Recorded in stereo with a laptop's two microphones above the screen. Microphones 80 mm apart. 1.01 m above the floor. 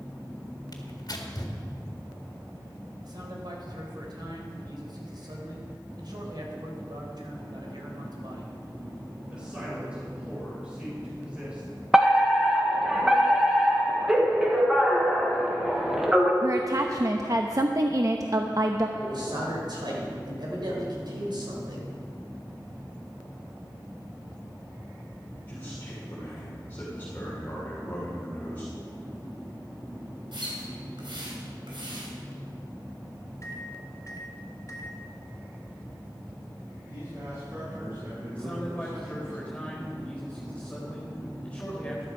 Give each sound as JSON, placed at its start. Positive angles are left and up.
{"t": 0.7, "sound": "tearing paper", "side_deg": 55, "distance_m": 1.9}
{"t": 3.0, "sound": "a man speaking", "side_deg": -65, "distance_m": 3.5}
{"t": 9.3, "sound": "a man speaking", "side_deg": -15, "distance_m": 5.0}
{"t": 11.9, "sound": "a fire alarm", "side_deg": -5, "distance_m": 1.5}
{"t": 16.4, "sound": "a woman speaking", "side_deg": -45, "distance_m": 0.8}
{"t": 19.0, "sound": "a man speaking", "side_deg": -70, "distance_m": 4.5}
{"t": 25.5, "sound": "a man speaking", "side_deg": 30, "distance_m": 3.0}
{"t": 30.3, "sound": "a splash", "side_deg": -85, "distance_m": 3.5}
{"t": 33.4, "sound": "a microwave", "side_deg": 40, "distance_m": 2.0}
{"t": 36.9, "sound": "a man speaking", "side_deg": -40, "distance_m": 5.0}
{"t": 38.4, "sound": "a man speaking", "side_deg": 15, "distance_m": 4.0}